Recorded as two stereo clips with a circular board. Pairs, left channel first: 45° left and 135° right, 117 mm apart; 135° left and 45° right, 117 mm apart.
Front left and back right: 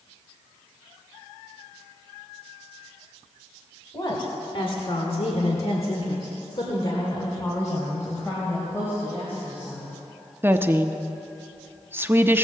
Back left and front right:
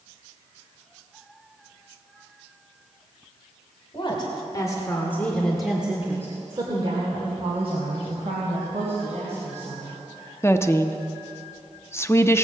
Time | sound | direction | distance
3.9 | a woman speaking | 95° left | 2 m
10.4 | a woman speaking | 175° left | 0.6 m